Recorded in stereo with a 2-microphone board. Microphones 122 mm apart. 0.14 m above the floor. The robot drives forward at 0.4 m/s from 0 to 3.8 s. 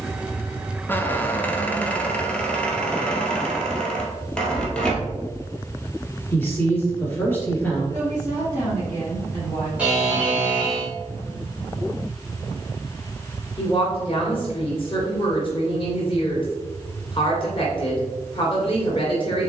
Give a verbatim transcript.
He seized the first he found. So he's now down again, and why? He walked down the street, certain words ringing in his ears. Heart affected, probably hereditary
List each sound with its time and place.
0.9 s a squeak: 15° left (ahead or behind), 0.8 m; by 5.1 s 5° left (ahead or behind), 1.9 m
6.3 s a man speaking: 15° left (ahead or behind), 2.5 m
7.9 s a woman speaking: 20° left (ahead or behind), 3 m
9.8 s a buzzer: 15° right (ahead or behind), 3 m
13.6 s a woman speaking: 45° left (ahead or behind), 2 m